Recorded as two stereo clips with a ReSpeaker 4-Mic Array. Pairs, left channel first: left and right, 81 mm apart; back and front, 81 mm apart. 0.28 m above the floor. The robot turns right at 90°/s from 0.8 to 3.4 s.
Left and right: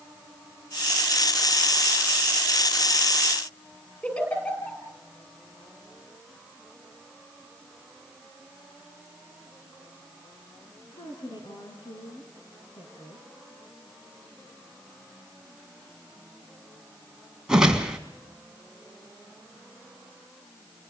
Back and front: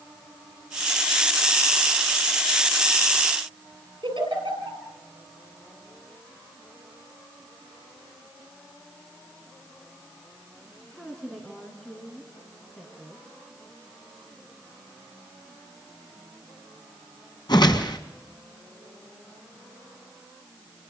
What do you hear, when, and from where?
4.0 s a giggle: 20° left, 7.5 m
10.9 s a woman speaking: 95° left, 3.5 m
17.5 s a whoosh: 170° right, 2 m